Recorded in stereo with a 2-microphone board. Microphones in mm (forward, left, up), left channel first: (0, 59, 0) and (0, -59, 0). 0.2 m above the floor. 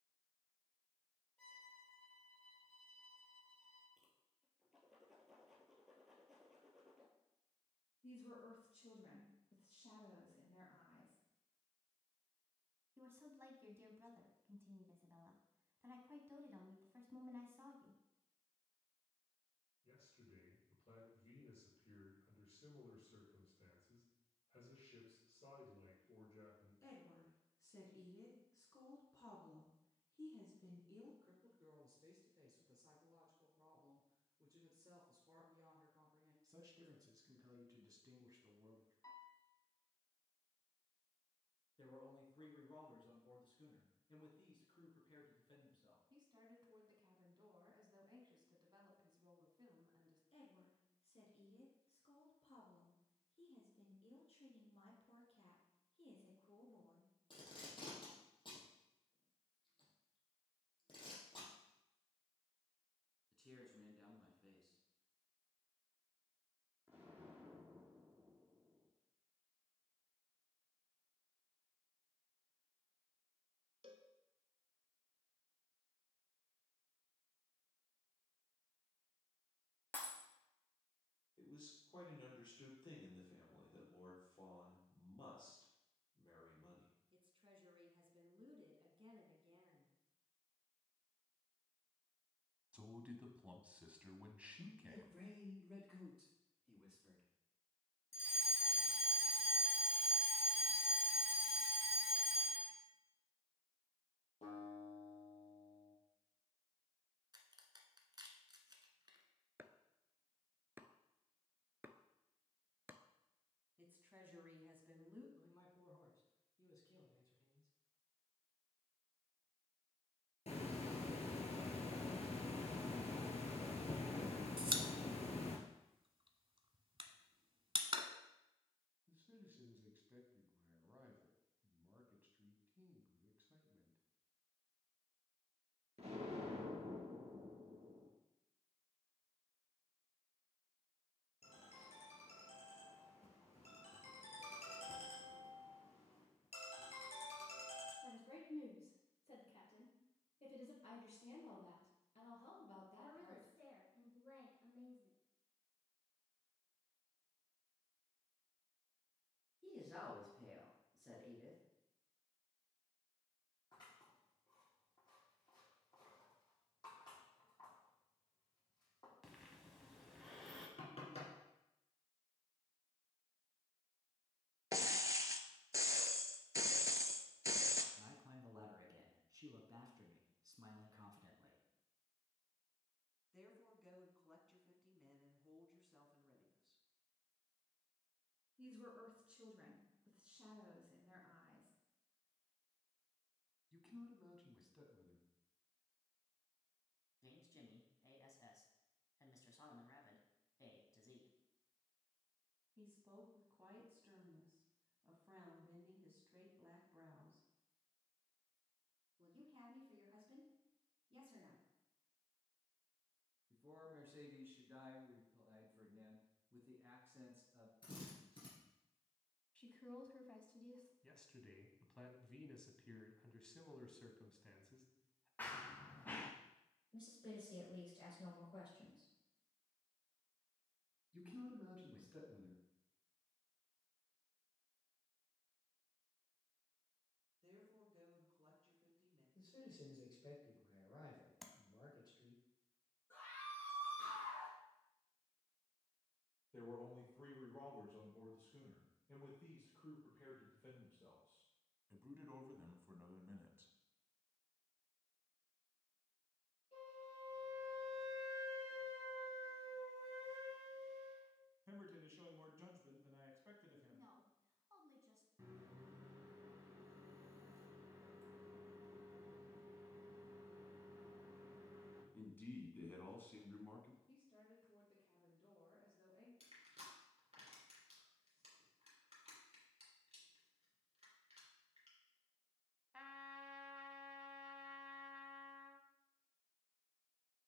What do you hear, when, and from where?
1.4 s a violin: 15° left (ahead or behind), 4 m
4.0 s a whoosh: 5° right (ahead or behind), 2 m
8.0 s a woman speaking: 65° left (ahead or behind), 4.5 m
13.0 s a woman speaking: 20° right (ahead or behind), 1.0 m
19.8 s a man speaking: 60° left (ahead or behind), 4.5 m
26.8 s a woman speaking: 30° left (ahead or behind), 2.5 m
31.2 s a woman speaking: 25° right (ahead or behind), 2.5 m
36.4 s a man speaking: 30° right (ahead or behind), 1.3 m
39.0 s a piano: 35° left (ahead or behind), 1.5 m
41.8 s a man speaking: 45° left (ahead or behind), 2.5 m
46.1 s a woman speaking: 40° right (ahead or behind), 1.9 m
50.3 s a woman speaking: 60° left (ahead or behind), 2.5 m
57.3 s tape being pulled: 45° left (ahead or behind), 3 m
63.3 s a man speaking: centre (ahead or behind), 1.7 m
66.9 s an explosion: 15° right (ahead or behind), 2 m
73.8 s a cowbell: 55° right (ahead or behind), 0.9 m
79.9 s breaking glass: 15° left (ahead or behind), 2.0 m
81.4 s a man speaking: 40° left (ahead or behind), 4 m
87.1 s a woman speaking: 50° right (ahead or behind), 1.6 m
92.7 s a man speaking: 10° right (ahead or behind), 1.0 m
94.6 s a man speaking: 5° left (ahead or behind), 4.5 m
98.1 s a fire alarm: 25° left (ahead or behind), 2.5 m
104.4 s a guitar: 80° left, 4 m
107.3 s a crack: 40° right (ahead or behind), 1.1 m
109.6 s chopping: 20° right (ahead or behind), 0.5 m
113.8 s a woman speaking: 15° right (ahead or behind), 1.5 m
115.4 s a man speaking: 30° left (ahead or behind), 2 m
120.5 s a hiss: 70° left (ahead or behind), 1.5 m
124.6 s a pop: 50° right (ahead or behind), 0.7 m
129.1 s a man speaking: 15° right (ahead or behind), 1.3 m
136.0 s an explosion: 65° right (ahead or behind), 2.5 m
141.4 s a ringtone: 65° left (ahead or behind), 2.5 m
148.0 s a woman speaking: 60° left (ahead or behind), 3.5 m
150.8 s a woman speaking: 70° left (ahead or behind), 3.5 m
153.0 s a woman speaking: 25° left (ahead or behind), 3.5 m
159.6 s a woman speaking: centre (ahead or behind), 2.5 m
163.7 s scissors: 40° left (ahead or behind), 4.5 m
169.2 s breathing: centre (ahead or behind), 1.6 m
170.8 s knocking: 65° left (ahead or behind), 2.5 m
174.7 s breaking glass: 30° right (ahead or behind), 0.6 m
177.9 s a man speaking: 30° right (ahead or behind), 1.5 m
183.3 s a woman speaking: centre (ahead or behind), 2 m
188.6 s a woman speaking: 10° right (ahead or behind), 2.5 m
193.7 s a man speaking: 5° right (ahead or behind), 1.6 m
197.2 s a man speaking: 30° left (ahead or behind), 1.5 m
202.8 s a woman speaking: 20° right (ahead or behind), 1.6 m
209.2 s a woman speaking: 50° right (ahead or behind), 2.5 m
213.5 s a man speaking: 20° right (ahead or behind), 2.5 m
217.8 s a drill: 45° left (ahead or behind), 3.5 m
219.6 s a woman speaking: 10° left (ahead or behind), 1.0 m
221.0 s a man speaking: 5° left (ahead or behind), 1.2 m
225.4 s running footsteps: 15° left (ahead or behind), 1.4 m
226.9 s a woman speaking: 40° left (ahead or behind), 4.5 m
231.1 s a man speaking: 10° right (ahead or behind), 4.5 m
237.4 s a woman speaking: 60° right (ahead or behind), 3 m
239.3 s a man speaking: 35° left (ahead or behind), 4 m
241.4 s tapping: centre (ahead or behind), 0.9 m
243.1 s a scream: 20° left (ahead or behind), 4 m
246.5 s a man speaking: 20° left (ahead or behind), 4 m
251.9 s a man speaking: 20° right (ahead or behind), 1.1 m
256.7 s a flute: 60° left (ahead or behind), 4.5 m
261.7 s a man speaking: 25° right (ahead or behind), 1.4 m
263.9 s a woman speaking: 30° right (ahead or behind), 1.6 m
265.4 s a microwave: 25° right (ahead or behind), 1.3 m
272.1 s a man speaking: 15° left (ahead or behind), 1.7 m
274.1 s a woman speaking: 50° left (ahead or behind), 4.5 m
276.4 s crushing: 60° right (ahead or behind), 3 m
282.9 s a trumpet: 10° right (ahead or behind), 0.8 m